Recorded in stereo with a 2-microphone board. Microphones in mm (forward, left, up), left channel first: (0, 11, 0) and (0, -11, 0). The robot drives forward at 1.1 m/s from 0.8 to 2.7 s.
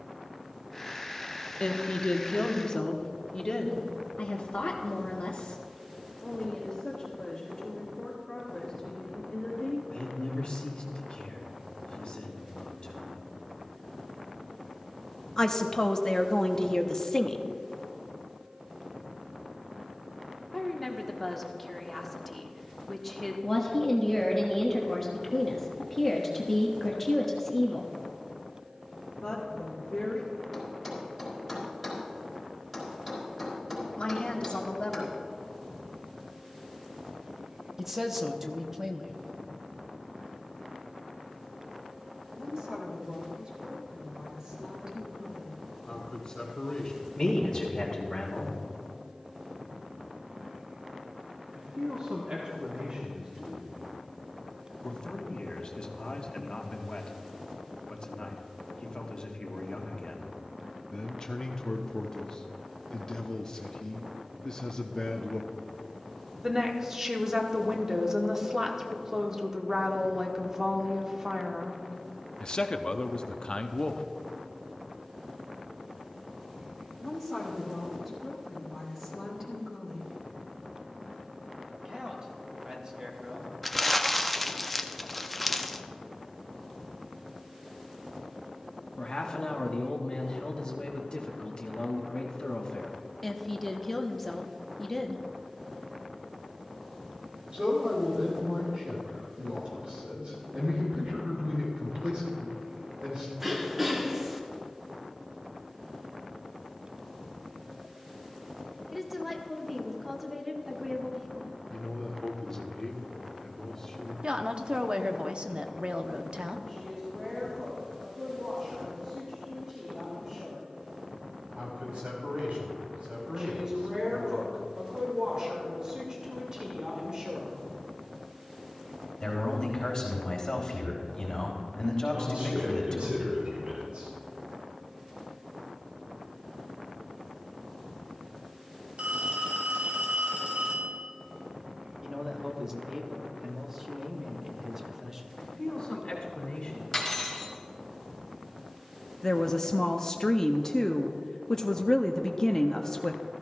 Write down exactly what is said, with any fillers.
If he did kill himself, he did. I have thought more or less. Only it is such a pleasure to report progress to you in the thing. I have never ceased to care, she said in a low tone. I suppose they are going to hear the singing. I remember the buzz of curiosity, which hid... What he endured in the intercourse between us appeared to be gratuitous evil. But the very... My hand is on the lever. It says so to me plainly. One side of the lock was broken by a sliding panel. How could separation? Me, answered Captain Bramble. I feel some explanation is due. For three years, his eyes had not been wet. But tonight, he felt as if he were young again. Then, turning toward Porthos, the devil, said he, this has a bad look. The next, she was at the windows, and the slats were closed with a rattle like a volley of firearms. The second mother was the kind wolf. One side of the wall was broken by a slanting gully. Count, cried the Scarecrow. For half an hour, the old man held his way with difficulty along the great thoroughfare. If he did kill himself, he did. So I will end my chapter, the authoress says, and we can picture her doing it complacently and It is delightful to be with cultivated, agreeable people. You know that hope is an ache for Emerald Street? You ought not to throw away her voice in that railroad town. She is a rare cook, a good washer, and suited to a T, I am sure. How could separation separate? She is a rare cook, a good washer, and suited to a T, I am sure. There were only Carson and myself here, you know, and the job's too big for the two. Consider it a few minutes. You know that Hope is an able and most humane man in his profession. I feel some explanation. There was a small stream, too, which was really the beginning of Swift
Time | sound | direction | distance
1.6 | a woman speaking | 45° left (ahead or behind) | 0.9 m
4.2 | a woman speaking | 60° left (ahead or behind) | 1.2 m
6.2 | a woman speaking | 25° left (ahead or behind) | 1.7 m
9.9 | a man speaking | 40° left (ahead or behind) | 1.6 m
15.4 | a woman speaking | 25° left (ahead or behind) | 0.8 m
20.5 | a woman speaking | 5° left (ahead or behind) | 1.3 m
23.4 | a woman speaking | 15° left (ahead or behind) | 1.3 m
29.2 | a woman speaking | 45° left (ahead or behind) | 1.9 m
30.5 | a thud | 5° left (ahead or behind) | 4.5 m
34.0 | a woman speaking | 55° left (ahead or behind) | 1.5 m
37.8 | a man speaking | 15° right (ahead or behind) | 0.8 m
42.3 | a woman speaking | 35° right (ahead or behind) | 3.5 m
45.9 | a man speaking | 35° left (ahead or behind) | 4 m
47.2 | a man speaking | 20° left (ahead or behind) | 1.6 m
51.5 | a man speaking | 55° right (ahead or behind) | 1.1 m
54.8 | a man speaking | 40° left (ahead or behind) | 1.4 m
60.9 | a man speaking | 25° left (ahead or behind) | 0.7 m
66.4 | a woman speaking | 25° right (ahead or behind) | 1.1 m
72.4 | a man speaking | 40° left (ahead or behind) | 0.6 m
77.0 | a woman speaking | 10° right (ahead or behind) | 4 m
81.8 | a man speaking | 35° right (ahead or behind) | 1.5 m
83.6 | crumpling | 5° left (ahead or behind) | 0.6 m
89.0 | a man speaking | 40° left (ahead or behind) | 1.1 m
93.2 | a woman speaking | 5° left (ahead or behind) | 0.9 m
97.5 | a man speaking | 45° right (ahead or behind) | 3.5 m
103.4 | throat clearing | 10° right (ahead or behind) | 1.2 m
108.9 | a woman speaking | 10° right (ahead or behind) | 1.4 m
111.7 | a man speaking | 20° left (ahead or behind) | 1.5 m
114.2 | a woman speaking | 50° right (ahead or behind) | 0.8 m
116.7 | a woman speaking | 25° right (ahead or behind) | 2.5 m
121.5 | a man speaking | 75° right (ahead or behind) | 5 m
123.4 | a woman speaking | 35° right (ahead or behind) | 2 m
129.2 | a man speaking | 30° left (ahead or behind) | 4 m
132.1 | a man speaking | 75° right (ahead or behind) | 2.5 m
139.0 | a phone ringing | 75° right (ahead or behind) | 2.5 m
142.0 | a man speaking | 20° right (ahead or behind) | 1.2 m
145.4 | a man speaking | 50° left (ahead or behind) | 2.5 m
146.9 | cutlery clinking | 15° left (ahead or behind) | 2.5 m
149.2 | a woman speaking | 25° left (ahead or behind) | 0.5 m